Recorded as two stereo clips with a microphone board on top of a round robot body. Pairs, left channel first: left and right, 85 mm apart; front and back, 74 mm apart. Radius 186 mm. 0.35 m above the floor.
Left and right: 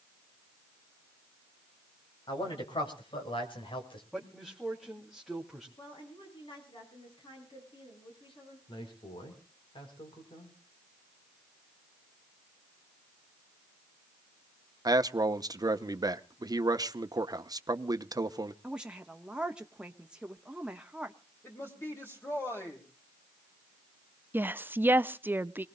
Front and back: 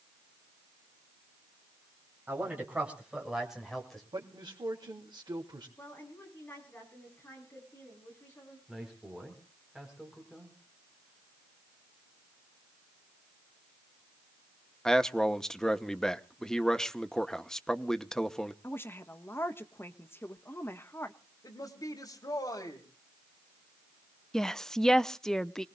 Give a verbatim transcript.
I wanted to cross the footlights and help the... But misfortune still pursued. Well, and he was united us in this kind, good feeling, which we shall... Nice boy, asked Uncle John. I asked Rollins to drive me back, but he rushed from the courthouse, probably to telephone. I wish I had a large acquaintance here with all my heart. It must be destroyed. Yes, yes, dear B.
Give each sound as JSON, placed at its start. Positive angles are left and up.
{"t": 2.3, "sound": "a man speaking", "azimuth_deg": 115, "distance_m": 5.5}
{"t": 4.1, "sound": "a man speaking", "azimuth_deg": 175, "distance_m": 3.0}
{"t": 5.8, "sound": "a woman speaking", "azimuth_deg": 70, "distance_m": 10.0}
{"t": 8.7, "sound": "a man speaking", "azimuth_deg": 100, "distance_m": 4.0}
{"t": 14.8, "sound": "a man speaking", "azimuth_deg": -80, "distance_m": 1.1}
{"t": 18.6, "sound": "a woman speaking", "azimuth_deg": -20, "distance_m": 1.3}
{"t": 21.4, "sound": "a man speaking", "azimuth_deg": 30, "distance_m": 3.0}
{"t": 24.3, "sound": "a woman speaking", "azimuth_deg": -75, "distance_m": 0.9}